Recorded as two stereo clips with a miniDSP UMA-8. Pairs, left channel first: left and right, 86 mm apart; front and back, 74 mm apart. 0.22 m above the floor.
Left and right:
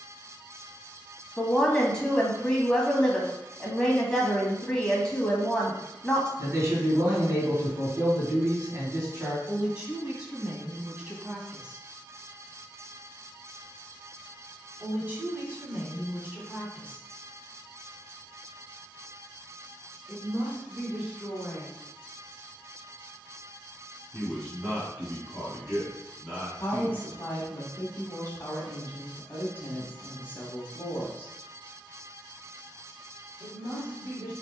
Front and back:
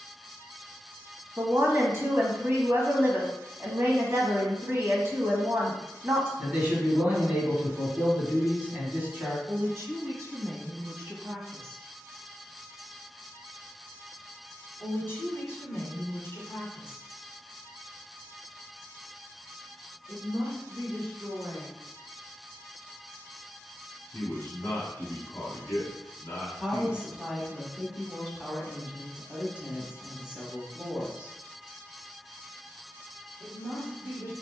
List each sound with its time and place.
1.4 s a woman speaking: 165° left, 1.2 m
6.4 s a man speaking: 125° right, 1.7 m
9.5 s a woman speaking: 165° right, 1.3 m
14.8 s a woman speaking: 35° right, 1.4 m
20.1 s a woman speaking: 165° right, 1.7 m
24.1 s a man speaking: 45° right, 1.3 m
26.6 s a woman speaking: 120° left, 1.7 m
33.4 s a woman speaking: 45° right, 1.5 m